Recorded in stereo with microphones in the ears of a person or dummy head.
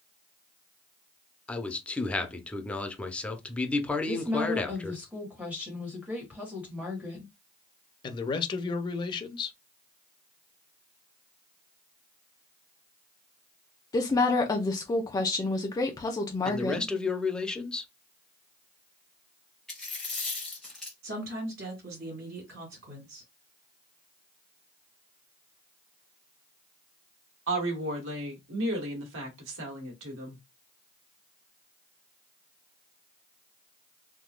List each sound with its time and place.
1.5 s a man speaking: 10° left (ahead or behind), 0.7 m
4.1 s a woman speaking: 10° right (ahead or behind), 1.5 m
8.0 s a man speaking: 25° left (ahead or behind), 0.7 m
13.9 s a woman speaking: 15° left (ahead or behind), 0.7 m
16.4 s a man speaking: 5° left (ahead or behind), 0.7 m
19.7 s a dropped coin: centre (ahead or behind), 0.6 m
21.0 s a woman speaking: 60° right (ahead or behind), 2.5 m
27.5 s a woman speaking: 75° right (ahead or behind), 1.7 m